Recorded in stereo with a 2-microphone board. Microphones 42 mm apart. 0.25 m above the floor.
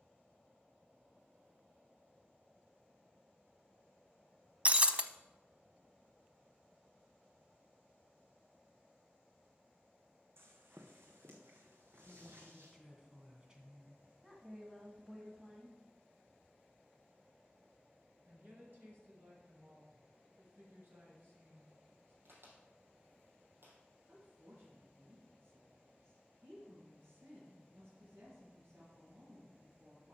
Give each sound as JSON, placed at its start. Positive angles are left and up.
{"t": 4.7, "sound": "breaking glass", "side_deg": -35, "distance_m": 0.5}
{"t": 10.4, "sound": "footsteps", "side_deg": -75, "distance_m": 1.2}
{"t": 12.0, "sound": "a woman speaking", "side_deg": -15, "distance_m": 2.5}
{"t": 14.2, "sound": "a woman speaking", "side_deg": -15, "distance_m": 1.4}
{"t": 18.2, "sound": "a woman speaking", "side_deg": -60, "distance_m": 3.5}
{"t": 22.2, "sound": "a crack", "side_deg": -70, "distance_m": 4.0}
{"t": 24.1, "sound": "a woman speaking", "side_deg": -70, "distance_m": 4.5}